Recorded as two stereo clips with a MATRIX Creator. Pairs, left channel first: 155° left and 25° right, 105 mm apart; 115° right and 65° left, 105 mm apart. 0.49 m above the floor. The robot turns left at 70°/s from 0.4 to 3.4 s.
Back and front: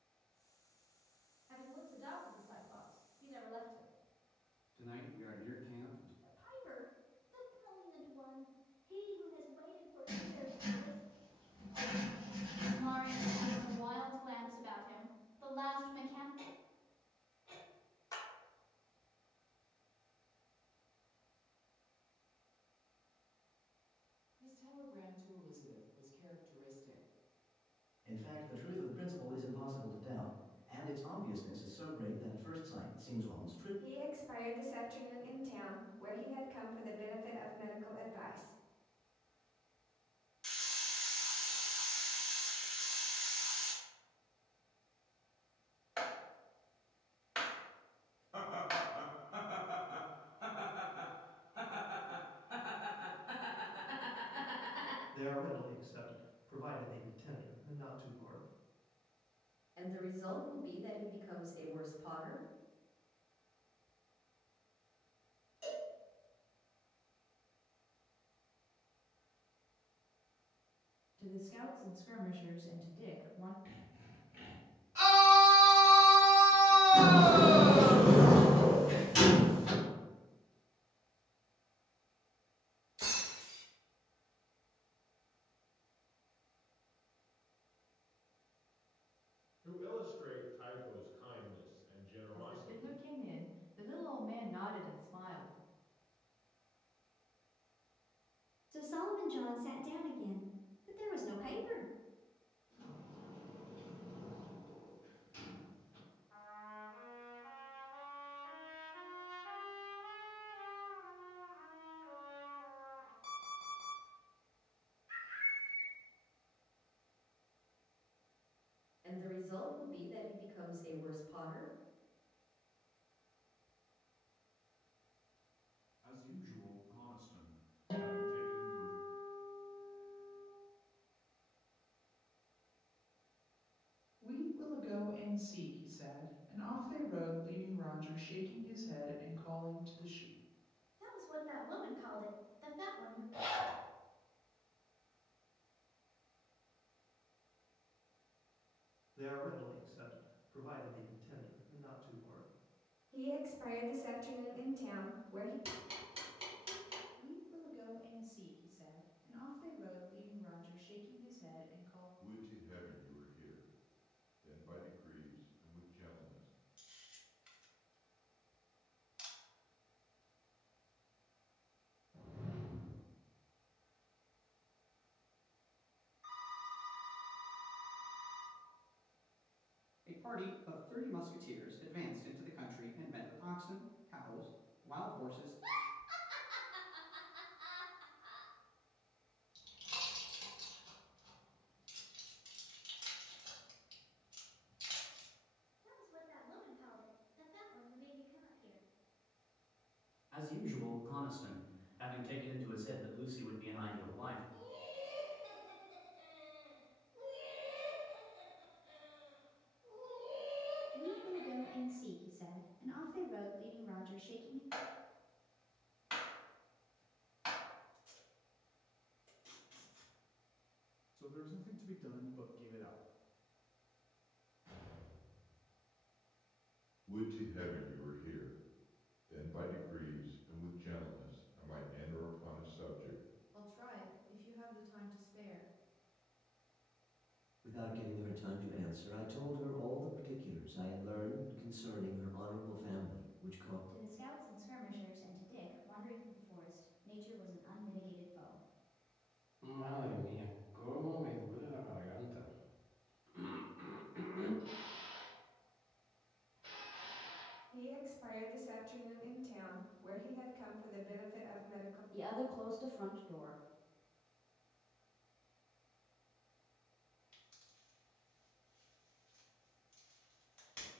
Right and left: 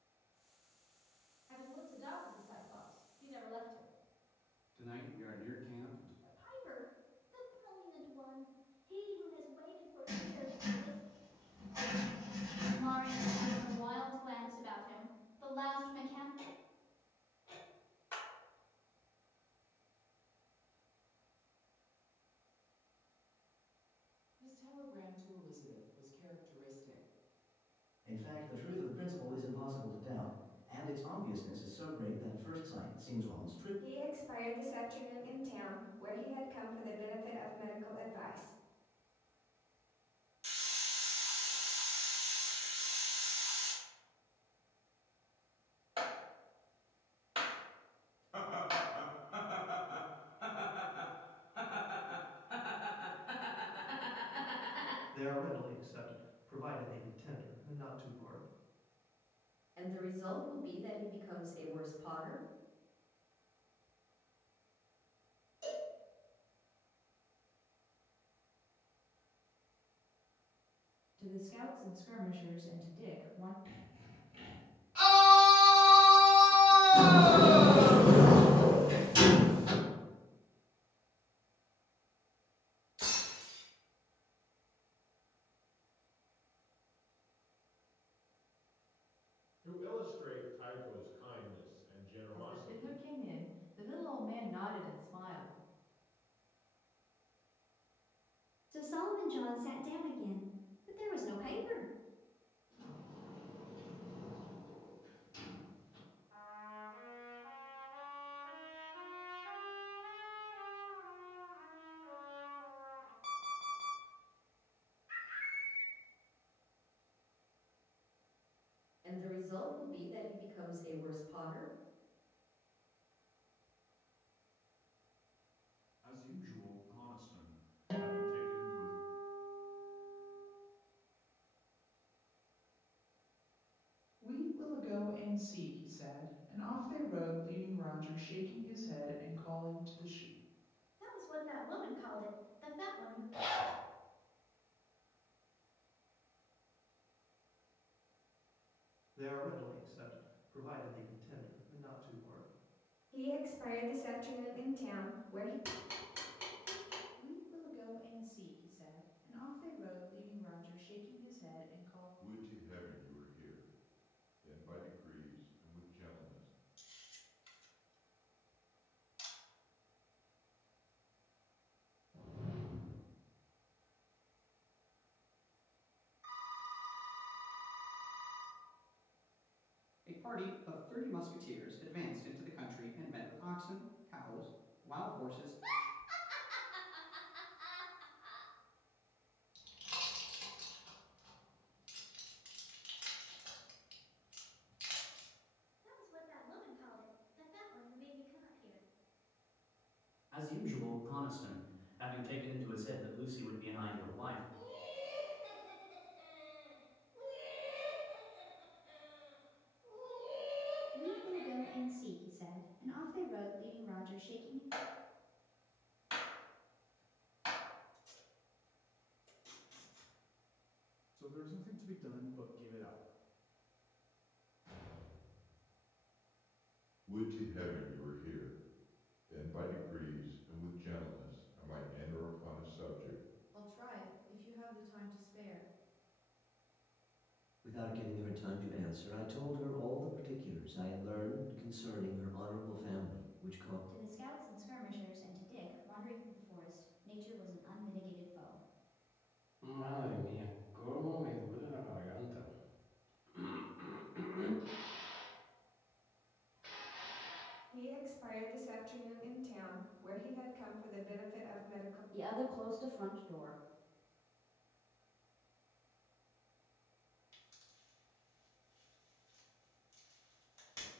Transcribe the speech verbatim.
Evan, what's the job for the Cyclops? You never left him. Tonight we are near camp. Piper, the brilliant one. He who has waited for years to listen. Marius threw a wild glance about him. The last mechanic... His telegram to Elizabeth was characteristic. In fact, the truth of the principle is impossible to tell, and its obviousness is so great that at first sight it seems almost trivial. He expired this afternoon in town, where he had come for the benefit of medical advice. They are readily accepted, provided they be tender and not too hard. And the result will be that he becomes a worse potter? To the scouts and skirmishers and to Dick, one... To illustrate Tycho's kindness and generosity... As the fiddler came in, the little old man nodded and smiled. So Solomon John sat down again, but there was no paper. And the result will be that he becomes a worse potter? As usual, Coniston, having taken into his... We will go and see, he said, and off they rode, leaving Roger shaking his head and calling to the sheep. That was what that woman called it, the fat one who... They are readily accepted, provided they be tender and not too hard. He expired this afternoon in town, where he... We will go and see, he said, and off they rode, leaving Roger shaking his head and called... Would to heaven you were here. Then by degrees, and with gentleness... A party of thirty musketeers advanced into the country and met with oxen, cows, wild horses... That was what that woman called it, the fat one who made me come up here. As usual, Coniston, having taken into his head that Lucy would be an ideal wife... We will go and see, he said, and off they rode, leaving Roger shaking... So there is nothing to be done but give it up. Would to heaven you were here. Then by degrees, and with gentleness, I might enter upon a subject. I'll try, if you have the time to spare. Without giving her time to answer, I told her all the particulars I had learned concerning her honorable family, which caused... To the scouts and skirmishers and to Dick, wandering through the forest, nature was an unmitigated foe. Madre mía, cómo me duele la garganta. He expired this afternoon in town, where he had come for the benefit of medical... The other closed the front door.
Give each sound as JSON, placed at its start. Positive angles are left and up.
{"t": 1.5, "sound": "a woman speaking", "azimuth_deg": -55, "distance_m": 1.4}
{"t": 4.8, "sound": "a man speaking", "azimuth_deg": 150, "distance_m": 0.8}
{"t": 6.2, "sound": "a woman speaking", "azimuth_deg": 35, "distance_m": 1.1}
{"t": 10.1, "sound": "writing", "azimuth_deg": 10, "distance_m": 0.9}
{"t": 12.8, "sound": "a woman speaking", "azimuth_deg": -65, "distance_m": 1.3}
{"t": 16.4, "sound": "ticking", "azimuth_deg": -125, "distance_m": 1.0}
{"t": 18.1, "sound": "a clap", "azimuth_deg": -170, "distance_m": 0.5}
{"t": 24.4, "sound": "a woman speaking", "azimuth_deg": 35, "distance_m": 1.3}
{"t": 28.1, "sound": "a man speaking", "azimuth_deg": 65, "distance_m": 1.6}
{"t": 33.8, "sound": "a woman speaking", "azimuth_deg": 60, "distance_m": 1.2}
{"t": 40.4, "sound": "a hiss", "azimuth_deg": 70, "distance_m": 0.5}
{"t": 46.0, "sound": "a clap", "azimuth_deg": 75, "distance_m": 0.9}
{"t": 48.3, "sound": "laughter", "azimuth_deg": -45, "distance_m": 1.0}
{"t": 55.1, "sound": "a man speaking", "azimuth_deg": 140, "distance_m": 1.2}
{"t": 59.8, "sound": "a woman speaking", "azimuth_deg": 10, "distance_m": 1.2}
{"t": 65.6, "sound": "a cowbell", "azimuth_deg": 50, "distance_m": 1.5}
{"t": 71.2, "sound": "a woman speaking", "azimuth_deg": 115, "distance_m": 0.8}
{"t": 73.7, "sound": "sawing", "azimuth_deg": 50, "distance_m": 1.0}
{"t": 75.0, "sound": "a scream", "azimuth_deg": 0, "distance_m": 1.4}
{"t": 76.9, "sound": "a sliding door", "azimuth_deg": 65, "distance_m": 1.4}
{"t": 83.0, "sound": "breaking glass", "azimuth_deg": 25, "distance_m": 0.9}
{"t": 89.6, "sound": "a man speaking", "azimuth_deg": 80, "distance_m": 1.3}
{"t": 92.3, "sound": "a woman speaking", "azimuth_deg": 30, "distance_m": 1.2}
{"t": 98.7, "sound": "a woman speaking", "azimuth_deg": -150, "distance_m": 0.7}
{"t": 102.7, "sound": "a sliding door", "azimuth_deg": -140, "distance_m": 0.9}
{"t": 106.3, "sound": "a trumpet", "azimuth_deg": 80, "distance_m": 1.1}
{"t": 113.2, "sound": "an alarm clock", "azimuth_deg": 0, "distance_m": 1.0}
{"t": 115.1, "sound": "a bird", "azimuth_deg": 15, "distance_m": 1.0}
{"t": 119.0, "sound": "a woman speaking", "azimuth_deg": 85, "distance_m": 1.1}
{"t": 126.0, "sound": "a man speaking", "azimuth_deg": 160, "distance_m": 1.5}
{"t": 127.9, "sound": "a guitar", "azimuth_deg": 160, "distance_m": 0.6}
{"t": 134.2, "sound": "a woman speaking", "azimuth_deg": -125, "distance_m": 1.4}
{"t": 141.0, "sound": "a woman speaking", "azimuth_deg": -50, "distance_m": 0.9}
{"t": 143.3, "sound": "a zipper", "azimuth_deg": -30, "distance_m": 1.2}
{"t": 149.2, "sound": "a man speaking", "azimuth_deg": 100, "distance_m": 1.3}
{"t": 153.1, "sound": "a woman speaking", "azimuth_deg": -55, "distance_m": 0.8}
{"t": 155.7, "sound": "ticking", "azimuth_deg": 0, "distance_m": 0.8}
{"t": 157.2, "sound": "a woman speaking", "azimuth_deg": -120, "distance_m": 0.8}
{"t": 162.2, "sound": "a man speaking", "azimuth_deg": -145, "distance_m": 1.2}
{"t": 166.8, "sound": "a camera shutter", "azimuth_deg": -100, "distance_m": 0.6}
{"t": 172.1, "sound": "a whoosh", "azimuth_deg": 50, "distance_m": 0.5}
{"t": 176.2, "sound": "a phone ringing", "azimuth_deg": 25, "distance_m": 0.9}
{"t": 180.1, "sound": "a man speaking", "azimuth_deg": 10, "distance_m": 0.7}
{"t": 185.6, "sound": "a giggle", "azimuth_deg": -30, "distance_m": 0.6}
{"t": 189.6, "sound": "a pop", "azimuth_deg": -5, "distance_m": 0.6}
{"t": 195.8, "sound": "a woman speaking", "azimuth_deg": -10, "distance_m": 1.6}
{"t": 200.3, "sound": "a man speaking", "azimuth_deg": 90, "distance_m": 1.3}
{"t": 204.5, "sound": "laughter", "azimuth_deg": 0, "distance_m": 1.0}
{"t": 210.9, "sound": "a woman speaking", "azimuth_deg": 90, "distance_m": 0.7}
{"t": 214.7, "sound": "a clap", "azimuth_deg": 70, "distance_m": 1.4}
{"t": 217.9, "sound": "tape being pulled", "azimuth_deg": 45, "distance_m": 1.6}
{"t": 221.2, "sound": "a man speaking", "azimuth_deg": 85, "distance_m": 0.9}
{"t": 224.7, "sound": "an explosion", "azimuth_deg": 30, "distance_m": 0.6}
{"t": 227.1, "sound": "a man speaking", "azimuth_deg": 110, "distance_m": 1.1}
{"t": 233.5, "sound": "a woman speaking", "azimuth_deg": 5, "distance_m": 1.0}
{"t": 237.6, "sound": "a man speaking", "azimuth_deg": 5, "distance_m": 0.7}
{"t": 243.9, "sound": "a woman speaking", "azimuth_deg": 160, "distance_m": 0.9}
{"t": 249.6, "sound": "a cough", "azimuth_deg": 25, "distance_m": 0.8}
{"t": 254.6, "sound": "dishes clattering", "azimuth_deg": -15, "distance_m": 0.8}
{"t": 257.7, "sound": "a woman speaking", "azimuth_deg": 10, "distance_m": 1.2}
{"t": 262.1, "sound": "a woman speaking", "azimuth_deg": 55, "distance_m": 0.7}
{"t": 267.3, "sound": "a pop", "azimuth_deg": -130, "distance_m": 1.1}